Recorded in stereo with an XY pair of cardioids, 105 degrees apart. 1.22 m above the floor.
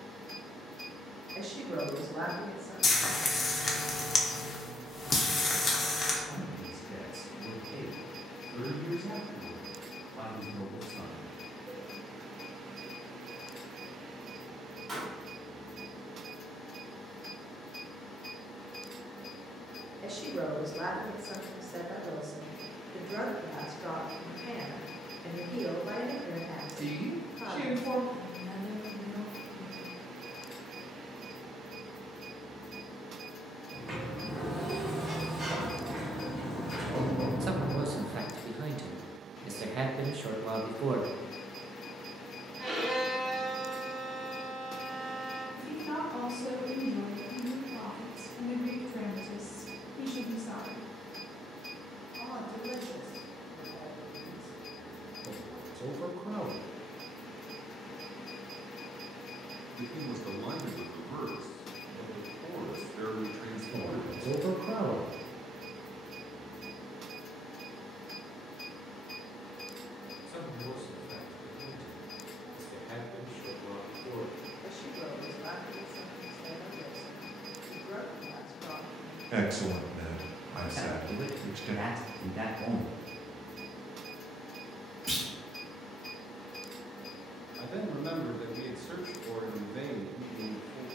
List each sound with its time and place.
1.4 s a woman speaking: 40° right, 0.5 m
2.8 s frying: 35° left, 0.7 m
6.2 s a man speaking: 40° right, 1.4 m
11.7 s a cowbell: 35° right, 0.5 m
14.9 s a pop: 50° right, 1.0 m
20.0 s a woman speaking: 15° right, 0.9 m
26.8 s a woman speaking: 35° right, 1.5 m
28.1 s a woman speaking: 10° left, 0.7 m
33.7 s a sliding door: 40° right, 1.2 m
37.4 s a man speaking: 55° right, 0.6 m
42.6 s a violin: 20° right, 1.2 m
45.6 s a woman speaking: 55° left, 1.2 m
52.2 s a man speaking: 35° right, 1.4 m
55.2 s a man speaking: 20° right, 0.5 m
59.7 s a man speaking: 60° right, 0.7 m
63.7 s a man speaking: 50° right, 0.5 m
70.3 s a man speaking: 65° left, 0.8 m
74.6 s a woman speaking: 50° left, 0.7 m
79.3 s a man speaking: 60° right, 0.6 m
80.7 s a man speaking: 35° right, 0.6 m
85.1 s a clunk: 15° right, 1.1 m
87.6 s a man speaking: 45° right, 0.6 m